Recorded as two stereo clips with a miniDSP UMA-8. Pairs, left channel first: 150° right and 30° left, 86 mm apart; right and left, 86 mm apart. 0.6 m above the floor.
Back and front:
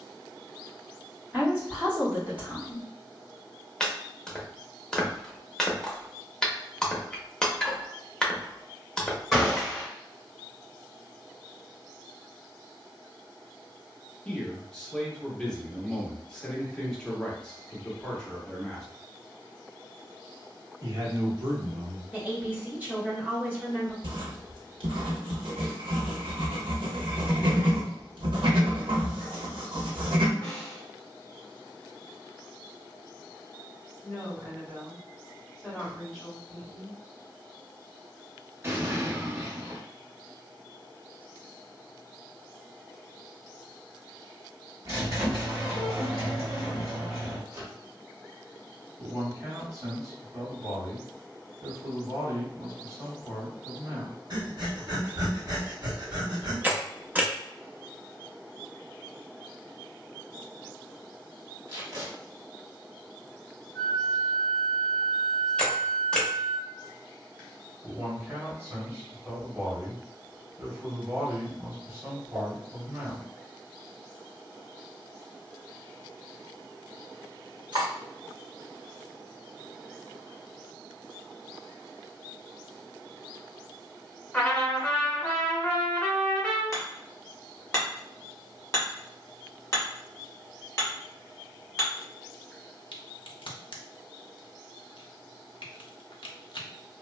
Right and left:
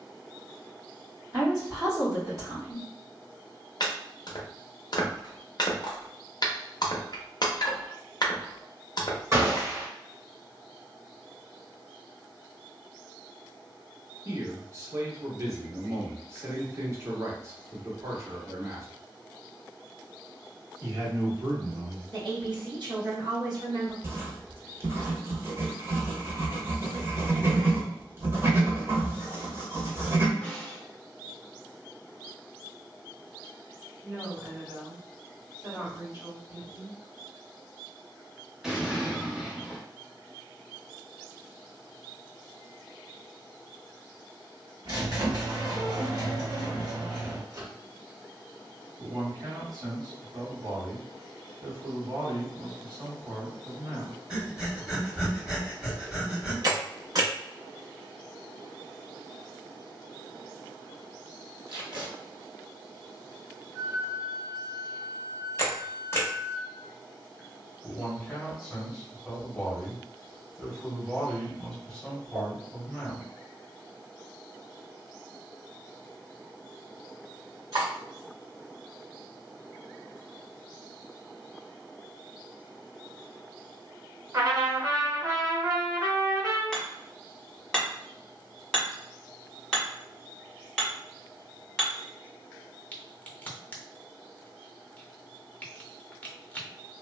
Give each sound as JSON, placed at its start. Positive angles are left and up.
{"t": 1.3, "sound": "a woman speaking", "azimuth_deg": 90, "distance_m": 1.5}
{"t": 3.8, "sound": "chopping", "azimuth_deg": -70, "distance_m": 0.6}
{"t": 9.3, "sound": "a gunshot", "azimuth_deg": 120, "distance_m": 1.5}
{"t": 14.2, "sound": "a man speaking", "azimuth_deg": 130, "distance_m": 0.9}
{"t": 20.8, "sound": "a man speaking", "azimuth_deg": 55, "distance_m": 0.9}
{"t": 22.1, "sound": "a woman speaking", "azimuth_deg": 95, "distance_m": 1.1}
{"t": 24.0, "sound": "writing", "azimuth_deg": 35, "distance_m": 0.8}
{"t": 30.4, "sound": "a snare drum", "azimuth_deg": -135, "distance_m": 1.0}
{"t": 34.0, "sound": "a woman speaking", "azimuth_deg": 125, "distance_m": 1.6}
{"t": 38.6, "sound": "an explosion", "azimuth_deg": 15, "distance_m": 0.6}
{"t": 44.9, "sound": "a squeak", "azimuth_deg": 65, "distance_m": 1.5}
{"t": 47.5, "sound": "a microwave", "azimuth_deg": 70, "distance_m": 1.4}
{"t": 49.0, "sound": "a man speaking", "azimuth_deg": 60, "distance_m": 1.4}
{"t": 54.3, "sound": "breathing", "azimuth_deg": 15, "distance_m": 1.0}
{"t": 56.6, "sound": "a camera shutter", "azimuth_deg": 85, "distance_m": 0.8}
{"t": 61.7, "sound": "tape being pulled", "azimuth_deg": 75, "distance_m": 1.2}
{"t": 63.8, "sound": "a flute", "azimuth_deg": 130, "distance_m": 0.8}
{"t": 65.6, "sound": "a camera shutter", "azimuth_deg": -80, "distance_m": 0.8}
{"t": 67.8, "sound": "a man speaking", "azimuth_deg": -5, "distance_m": 1.3}
{"t": 72.3, "sound": "a pop", "azimuth_deg": 60, "distance_m": 1.0}
{"t": 77.7, "sound": "cutlery clinking", "azimuth_deg": 60, "distance_m": 1.3}
{"t": 84.3, "sound": "a trumpet", "azimuth_deg": 135, "distance_m": 1.0}
{"t": 86.7, "sound": "hammering", "azimuth_deg": -165, "distance_m": 1.1}
{"t": 92.9, "sound": "a crack", "azimuth_deg": -160, "distance_m": 0.5}